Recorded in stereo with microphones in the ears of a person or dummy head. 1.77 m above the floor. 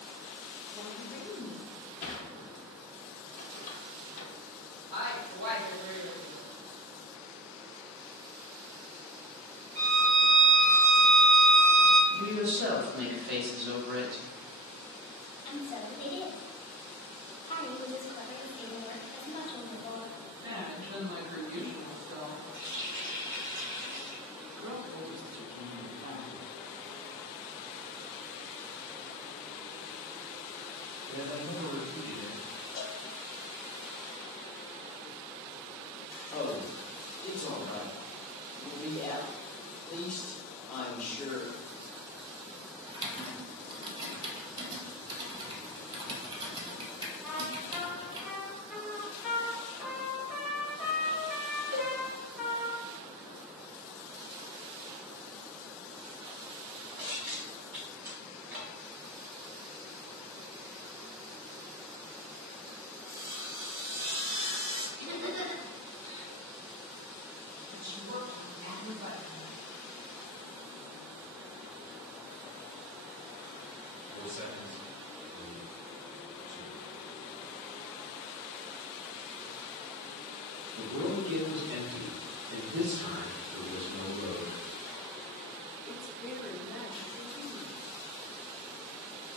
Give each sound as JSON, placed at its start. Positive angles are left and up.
{"t": 0.7, "sound": "a woman speaking", "side_deg": 10, "distance_m": 0.7}
{"t": 2.0, "sound": "a sliding door", "side_deg": 40, "distance_m": 0.6}
{"t": 4.9, "sound": "a woman speaking", "side_deg": -75, "distance_m": 1.6}
{"t": 9.8, "sound": "a violin", "side_deg": -60, "distance_m": 1.6}
{"t": 12.1, "sound": "a woman speaking", "side_deg": -50, "distance_m": 0.7}
{"t": 15.4, "sound": "a woman speaking", "side_deg": 30, "distance_m": 1.2}
{"t": 20.4, "sound": "a woman speaking", "side_deg": -65, "distance_m": 1.9}
{"t": 22.5, "sound": "a running tap", "side_deg": -55, "distance_m": 1.6}
{"t": 24.5, "sound": "a man speaking", "side_deg": -80, "distance_m": 0.7}
{"t": 31.1, "sound": "a man speaking", "side_deg": -65, "distance_m": 0.9}
{"t": 32.8, "sound": "a cowbell", "side_deg": 80, "distance_m": 0.6}
{"t": 36.3, "sound": "a man speaking", "side_deg": 5, "distance_m": 1.1}
{"t": 42.9, "sound": "typing on a keyboard", "side_deg": -25, "distance_m": 0.6}
{"t": 47.2, "sound": "a trumpet", "side_deg": -5, "distance_m": 0.9}
{"t": 51.7, "sound": "a cowbell", "side_deg": -40, "distance_m": 1.9}
{"t": 57.0, "sound": "crushing", "side_deg": -45, "distance_m": 0.5}
{"t": 63.1, "sound": "sawing", "side_deg": -75, "distance_m": 1.5}
{"t": 65.0, "sound": "laughter", "side_deg": -75, "distance_m": 1.5}
{"t": 67.7, "sound": "a woman speaking", "side_deg": -55, "distance_m": 1.4}
{"t": 74.1, "sound": "a man speaking", "side_deg": -85, "distance_m": 1.6}
{"t": 80.8, "sound": "a man speaking", "side_deg": -60, "distance_m": 0.7}
{"t": 85.9, "sound": "a woman speaking", "side_deg": 0, "distance_m": 0.8}